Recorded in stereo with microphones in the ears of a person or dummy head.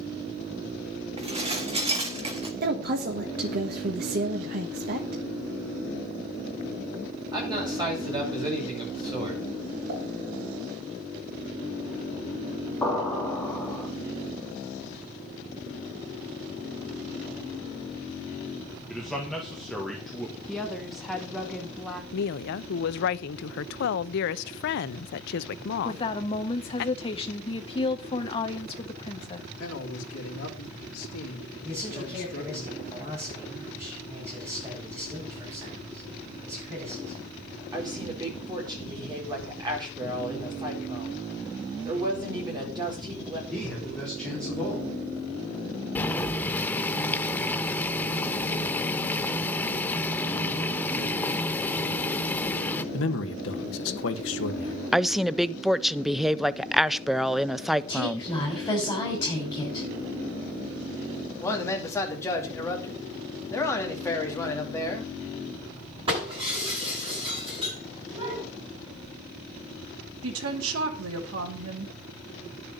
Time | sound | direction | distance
1.2 | dishes clattering | 30° right (ahead or behind) | 1.5 m
2.6 | a woman speaking | 50° right (ahead or behind) | 1.5 m
7.3 | a man speaking | 20° right (ahead or behind) | 8 m
9.9 | a pop | 45° right (ahead or behind) | 5 m
12.8 | an explosion | 5° left (ahead or behind) | 3 m
18.9 | a man speaking | centre (ahead or behind) | 1.8 m
20.5 | a woman speaking | centre (ahead or behind) | 1.8 m
22.1 | a woman speaking | 60° left (ahead or behind) | 0.6 m
25.9 | a woman speaking | 25° left (ahead or behind) | 1.4 m
29.6 | a man speaking | 75° left (ahead or behind) | 2.5 m
31.6 | a man speaking | 15° right (ahead or behind) | 8.5 m
37.7 | a woman speaking | 20° right (ahead or behind) | 5 m
43.5 | a man speaking | 5° left (ahead or behind) | 4.5 m
46.0 | boiling | 10° left (ahead or behind) | 1.0 m
52.9 | a man speaking | 70° left (ahead or behind) | 1.5 m
54.9 | a woman speaking | centre (ahead or behind) | 0.5 m
57.9 | a woman speaking | 10° left (ahead or behind) | 6.5 m
61.4 | a man speaking | 15° left (ahead or behind) | 3 m
66.1 | breaking glass | 25° right (ahead or behind) | 9.5 m
70.2 | a woman speaking | 85° right | 2.5 m